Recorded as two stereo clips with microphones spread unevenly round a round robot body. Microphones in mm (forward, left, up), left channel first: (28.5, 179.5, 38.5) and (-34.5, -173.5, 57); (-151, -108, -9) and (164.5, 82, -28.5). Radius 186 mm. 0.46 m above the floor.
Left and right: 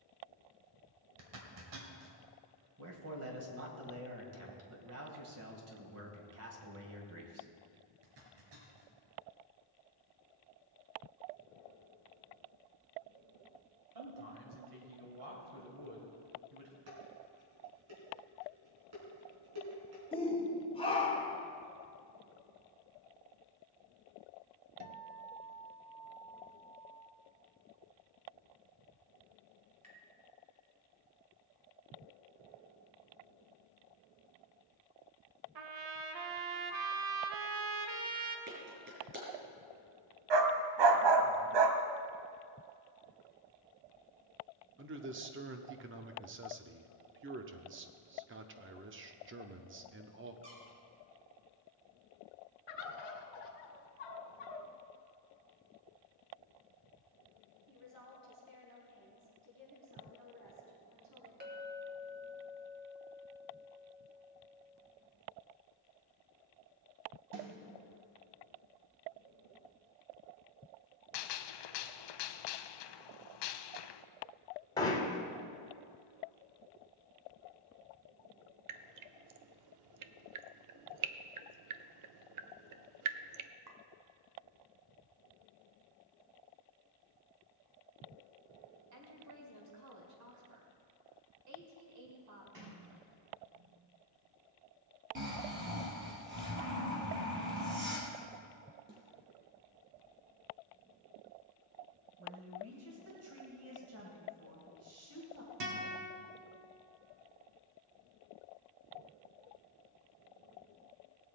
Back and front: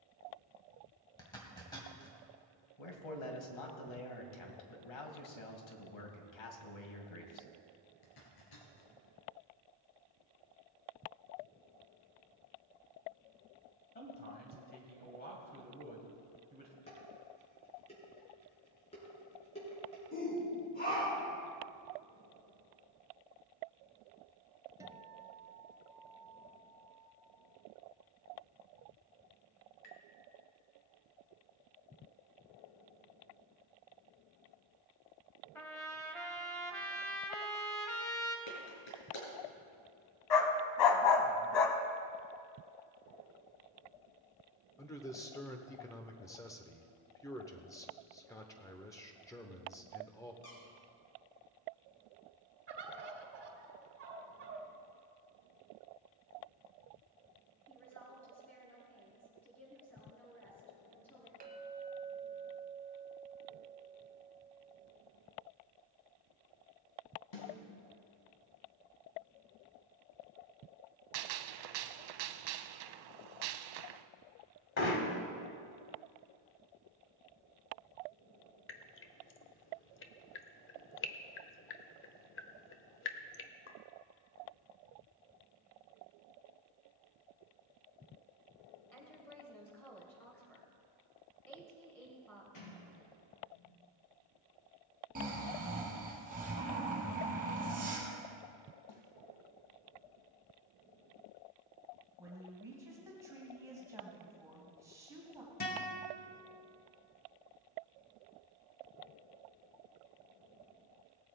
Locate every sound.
1.2 s a zipper: 70° right, 2 m
2.8 s a man speaking: 150° right, 2.5 m
8.0 s a zipper: 120° right, 3.5 m
13.9 s a man speaking: 80° right, 3 m
16.9 s dishes clattering: 75° right, 4.5 m
20.1 s a shout: 150° left, 1.9 m
24.8 s a guitar: 50° right, 0.8 m
29.8 s tapping: 170° right, 2.5 m
35.5 s a trumpet: 65° right, 1.1 m
38.5 s a clap: 160° right, 5 m
40.3 s a dog barking: 120° right, 1.4 m
44.8 s a man speaking: 70° right, 0.9 m
50.4 s a squeak: 155° right, 4.5 m
52.7 s a bird: 95° left, 2.0 m
57.7 s a woman speaking: 65° right, 5 m
61.4 s a clink: 35° right, 1.4 m
67.3 s a snare drum: 130° right, 3.5 m
71.1 s a gunshot: 55° left, 0.6 m
74.8 s hammering: 160° left, 1.7 m
78.7 s dripping: 100° right, 0.6 m
83.7 s a clink: 135° right, 1.3 m
88.9 s a woman speaking: 65° right, 2.5 m
92.5 s a sliding door: 135° right, 5 m
95.2 s snoring: 40° right, 3 m
98.9 s a snare drum: 160° right, 4.5 m
102.2 s a woman speaking: 50° right, 2.5 m
105.6 s a guitar: 85° right, 2 m